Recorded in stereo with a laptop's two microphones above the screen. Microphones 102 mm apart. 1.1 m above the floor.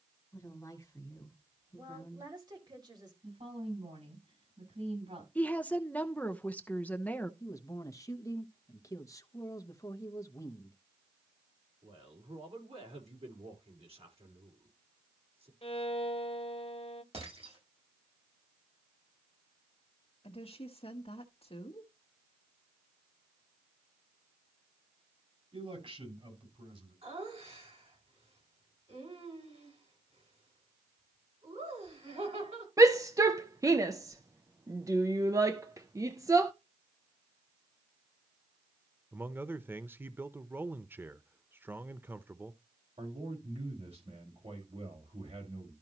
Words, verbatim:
What a life for you, he Well, groaned. let us take pictures as The following morning, McLean brought. He has a number of whiskers in there. He was born a shooting and killed squirrels before he was weaned. Well, Robert, where have you been walking this afternoon? And does she send that too? Election of the president. Uh, mm. Mister Penis, do you like pizza? Among other things, he built a rolling chair, strong and comfortable. Our Lord knew this man quite well, who had no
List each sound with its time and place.
0.3 s a woman speaking: 25° left (ahead or behind), 2 m
1.8 s a woman speaking: 45° right (ahead or behind), 3.5 m
3.2 s a woman speaking: 70° right (ahead or behind), 8 m
5.3 s a woman speaking: 15° left (ahead or behind), 0.7 m
7.4 s a man speaking: 30° left (ahead or behind), 1.0 m
11.8 s a man speaking: 80° right, 4.5 m
15.6 s a violin: 65° left (ahead or behind), 1.1 m
17.1 s breaking glass: 85° right, 7.5 m
20.2 s a woman speaking: 70° left (ahead or behind), 1.0 m
25.5 s a man speaking: 65° right (ahead or behind), 6 m
27.0 s laughter: 90° right, 9 m
32.8 s a shout: 35° right (ahead or behind), 0.6 m
39.1 s a man speaking: 20° right (ahead or behind), 0.8 m
43.0 s a man speaking: 85° right, 4.5 m